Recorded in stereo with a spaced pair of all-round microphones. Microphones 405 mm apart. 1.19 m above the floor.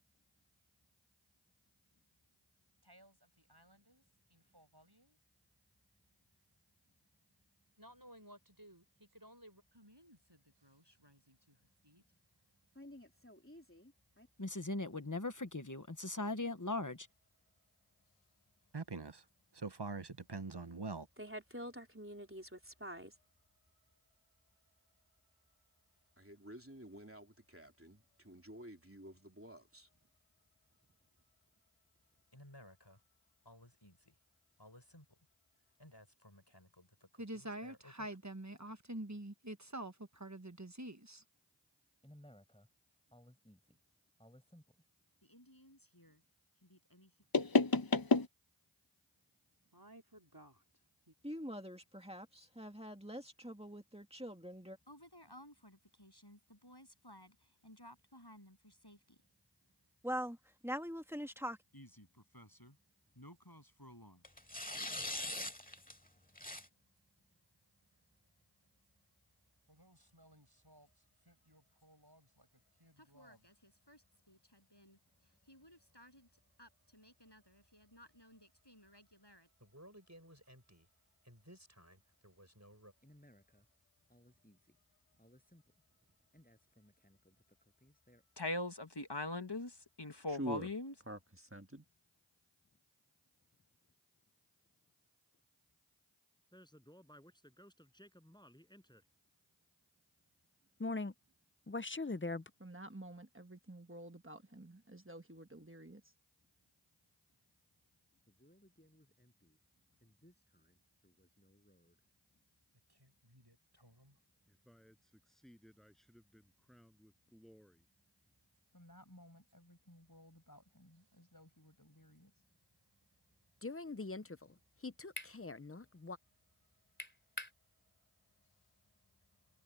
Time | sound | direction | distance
2.8 | a woman speaking | 75° right (ahead or behind) | ?
7.8 | a woman speaking | 60° right (ahead or behind) | ?
9.7 | a woman speaking | 90° right | ?
12.8 | a woman speaking | 30° left (ahead or behind) | ?
14.4 | a woman speaking | 45° left (ahead or behind) | ?
18.7 | a man speaking | 75° right (ahead or behind) | ?
21.2 | a woman speaking | 30° right (ahead or behind) | ?
26.2 | a man speaking | 35° right (ahead or behind) | ?
32.3 | a man speaking | 85° left | ?
37.2 | a woman speaking | 45° right (ahead or behind) | ?
42.0 | a man speaking | 15° left (ahead or behind) | ?
45.2 | a woman speaking | 55° left (ahead or behind) | ?
47.3 | knocking | 60° left (ahead or behind) | ?
49.7 | a woman speaking | 60° right (ahead or behind) | ?
51.2 | a woman speaking | 15° right (ahead or behind) | ?
54.9 | a woman speaking | 75° left (ahead or behind) | ?
60.0 | a woman speaking | 5° right (ahead or behind) | ?
61.7 | a man speaking | 60° left (ahead or behind) | ?
64.2 | tearing paper | 20° left (ahead or behind) | ?
69.7 | a man speaking | 70° right (ahead or behind) | ?
73.0 | a woman speaking | 80° left | ?
79.6 | a man speaking | 40° right (ahead or behind) | ?
83.0 | a man speaking | 20° left (ahead or behind) | ?
88.4 | a woman speaking | 80° left | ?
90.3 | a man speaking | 30° right (ahead or behind) | ?
96.5 | a man speaking | 10° left (ahead or behind) | ?
100.8 | a woman speaking | 30° left (ahead or behind) | ?
102.6 | a woman speaking | 30° right (ahead or behind) | ?
108.3 | a man speaking | 25° left (ahead or behind) | ?
112.7 | a man speaking | 75° right (ahead or behind) | ?
114.5 | a man speaking | centre (ahead or behind) | ?
118.7 | a woman speaking | 55° left (ahead or behind) | ?
123.6 | a woman speaking | 35° left (ahead or behind) | ?
125.2 | cutlery clinking | 25° left (ahead or behind) | ?